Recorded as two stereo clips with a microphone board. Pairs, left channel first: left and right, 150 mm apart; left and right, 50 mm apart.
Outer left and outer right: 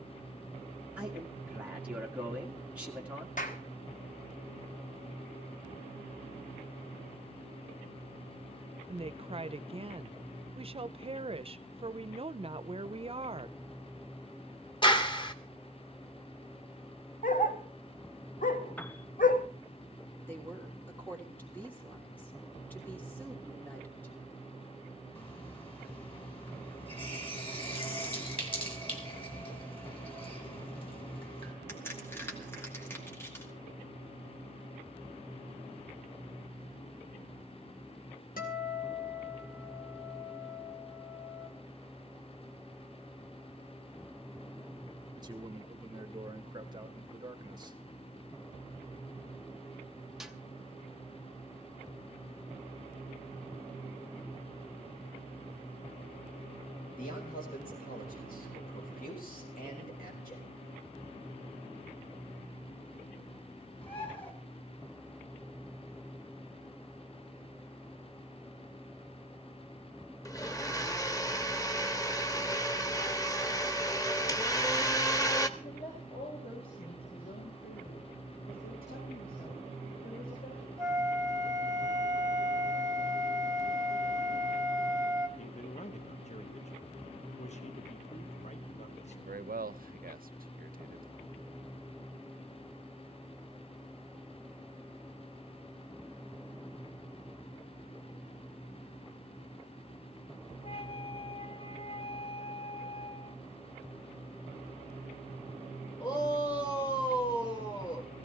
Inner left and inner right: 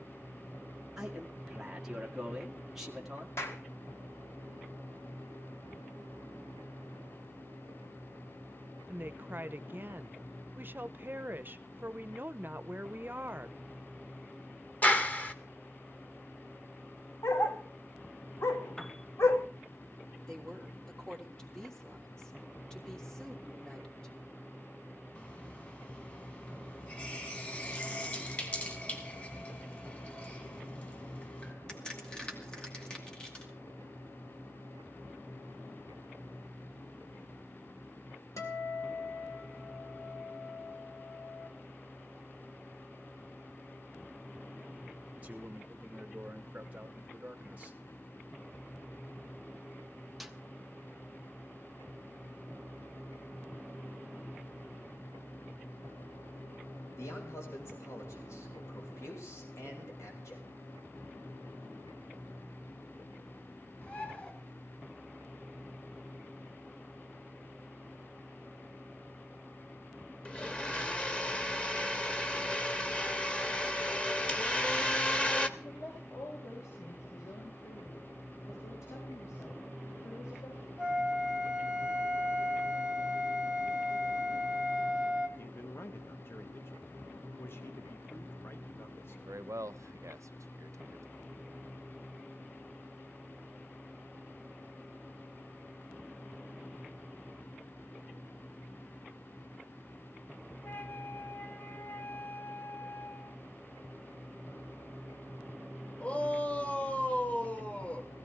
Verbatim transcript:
I am glad you're going, she went on. And they cried again, "We shall perish, for we know not where we are." They were, according to these lines, to be soon united. Two women opened their door and crept out into the darkness. The young husband's apologies were profuse and abject. Well, she gasped.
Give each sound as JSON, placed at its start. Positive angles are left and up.
{"t": 1.0, "sound": "a man speaking", "side_deg": -10, "distance_m": 1.9}
{"t": 3.4, "sound": "a clap", "side_deg": 60, "distance_m": 1.3}
{"t": 8.9, "sound": "a woman speaking", "side_deg": -40, "distance_m": 0.6}
{"t": 14.8, "sound": "a clap", "side_deg": 30, "distance_m": 1.0}
{"t": 17.2, "sound": "a dog barking", "side_deg": 65, "distance_m": 1.1}
{"t": 18.8, "sound": "a piano", "side_deg": 10, "distance_m": 0.6}
{"t": 20.3, "sound": "a woman speaking", "side_deg": 15, "distance_m": 3.5}
{"t": 25.1, "sound": "a running tap", "side_deg": 35, "distance_m": 3.0}
{"t": 31.7, "sound": "a crack", "side_deg": 15, "distance_m": 2.0}
{"t": 38.4, "sound": "a guitar", "side_deg": 80, "distance_m": 3.0}
{"t": 45.2, "sound": "a man speaking", "side_deg": -30, "distance_m": 1.5}
{"t": 50.2, "sound": "a snare drum", "side_deg": -5, "distance_m": 0.8}
{"t": 57.0, "sound": "a man speaking", "side_deg": 75, "distance_m": 4.5}
{"t": 63.8, "sound": "a bird", "side_deg": 40, "distance_m": 3.0}
{"t": 70.2, "sound": "a blender", "side_deg": 20, "distance_m": 0.9}
{"t": 75.6, "sound": "a woman speaking", "side_deg": 80, "distance_m": 5.0}
{"t": 80.8, "sound": "a flute", "side_deg": -20, "distance_m": 1.4}
{"t": 85.4, "sound": "a man speaking", "side_deg": 50, "distance_m": 1.0}
{"t": 89.3, "sound": "a man speaking", "side_deg": -75, "distance_m": 0.5}
{"t": 100.6, "sound": "a flute", "side_deg": 40, "distance_m": 0.6}
{"t": 106.0, "sound": "a shout", "side_deg": 30, "distance_m": 5.0}